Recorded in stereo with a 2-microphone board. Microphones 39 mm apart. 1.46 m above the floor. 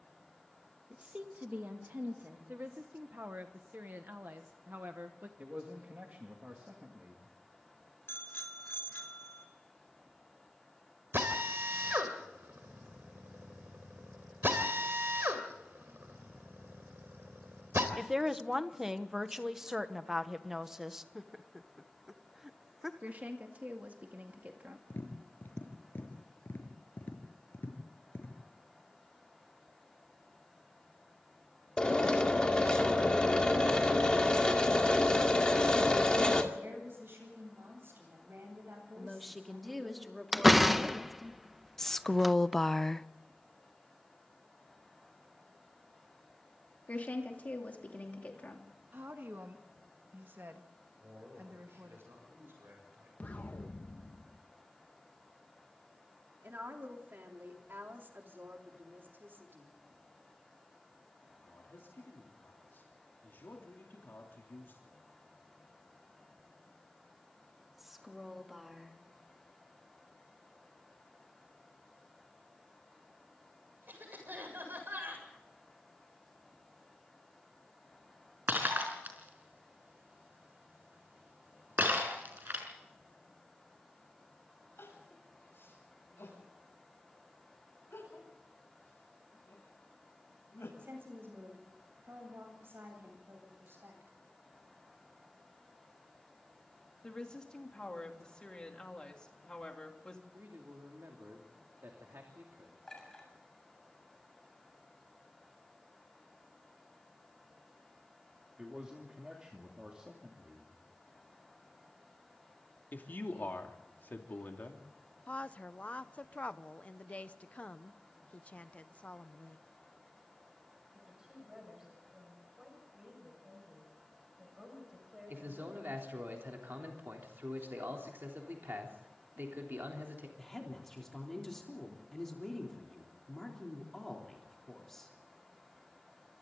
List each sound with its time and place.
0.9 s a woman speaking: 25° right (ahead or behind), 2.5 m; by 2.4 s 65° right (ahead or behind), 3 m
2.5 s a woman speaking: 55° right (ahead or behind), 1.1 m
5.4 s a man speaking: 45° right (ahead or behind), 2.5 m
8.1 s a bicycle bell: 80° left, 2.5 m
11.1 s a drill: 65° right (ahead or behind), 3 m
18.0 s a woman speaking: 10° right (ahead or behind), 1.3 m
21.1 s laughter: 10° right (ahead or behind), 1.1 m
23.0 s a woman speaking: 40° right (ahead or behind), 1.9 m
24.9 s tapping: 60° left (ahead or behind), 4.5 m
31.8 s a drill: 25° left (ahead or behind), 2 m
36.5 s a woman speaking: 70° right (ahead or behind), 8.5 m
39.0 s a woman speaking: centre (ahead or behind), 2.5 m
40.3 s a door slam: 5° right (ahead or behind), 0.8 m
41.8 s a woman speaking: 10° left (ahead or behind), 0.6 m
46.9 s a woman speaking: 40° left (ahead or behind), 3.5 m
48.9 s a woman speaking: 60° right (ahead or behind), 1.7 m
51.0 s a man speaking: 75° right (ahead or behind), 7.5 m
53.2 s an explosion: 45° left (ahead or behind), 1.8 m
56.4 s a woman speaking: 60° right (ahead or behind), 3.5 m
61.4 s a man speaking: 60° left (ahead or behind), 3 m
67.8 s a woman speaking: 5° right (ahead or behind), 3 m
73.9 s a cough: 55° right (ahead or behind), 7.5 m
78.5 s breaking glass: 50° right (ahead or behind), 4.5 m
84.8 s crying: 80° left, 8 m
90.8 s a woman speaking: 65° right (ahead or behind), 9 m
97.0 s a woman speaking: 20° left (ahead or behind), 3 m
100.3 s a man speaking: 85° right, 3 m
102.9 s a clink: 10° left (ahead or behind), 8 m
108.6 s a man speaking: 20° right (ahead or behind), 2.5 m
112.9 s a man speaking: 50° left (ahead or behind), 2.5 m
115.3 s a woman speaking: 35° left (ahead or behind), 1.0 m
121.0 s a woman speaking: 20° right (ahead or behind), 6 m
125.3 s a man speaking: 60° right (ahead or behind), 3.5 m
130.4 s a woman speaking: 10° left (ahead or behind), 3.5 m